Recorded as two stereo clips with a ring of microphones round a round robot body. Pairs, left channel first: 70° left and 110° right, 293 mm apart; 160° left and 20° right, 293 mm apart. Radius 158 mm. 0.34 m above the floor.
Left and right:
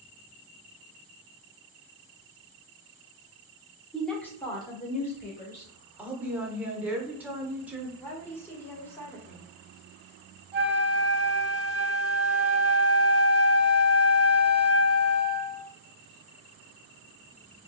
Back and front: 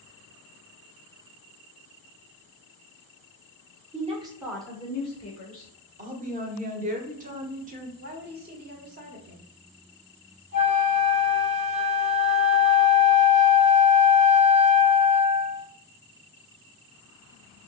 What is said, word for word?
He next thought of the newspapers. I'll be on hand every time you turn. Why would he seat the other side of me?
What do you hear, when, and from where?
3.9 s a woman speaking: 25° right, 1.0 m; by 5.7 s 115° left, 1.3 m
6.0 s a woman speaking: 35° right, 0.9 m
8.0 s a woman speaking: 10° right, 1.2 m
10.5 s a flute: 80° right, 1.6 m